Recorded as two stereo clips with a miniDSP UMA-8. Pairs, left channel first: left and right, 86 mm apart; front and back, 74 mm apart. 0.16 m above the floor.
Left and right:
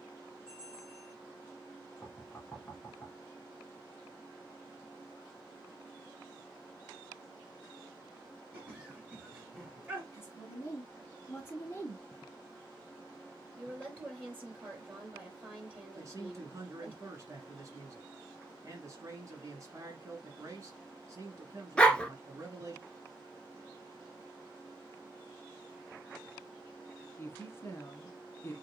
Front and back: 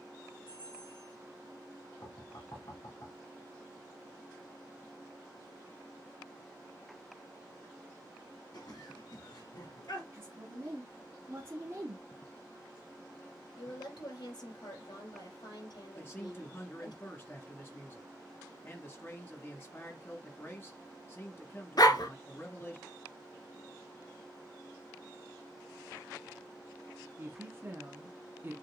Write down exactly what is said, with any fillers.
What's in the name? You were led to a handsome cart drawn by a fine tandem. They seem to hunger and thirst after this music, and the strains of the inspired Celtic race seem to come to them like the revelation. If you found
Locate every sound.
0.5 s a bell: 20° right, 4 m
2.0 s knocking: 25° left, 1.5 m
8.5 s laughter: 20° right, 3.5 m
10.1 s a woman speaking: 140° left, 1.5 m
13.6 s a woman speaking: 20° right, 3.5 m
15.9 s a man speaking: 50° right, 1.6 m
21.8 s a dog barking: 15° left, 0.9 m
27.2 s a woman speaking: 135° left, 1.4 m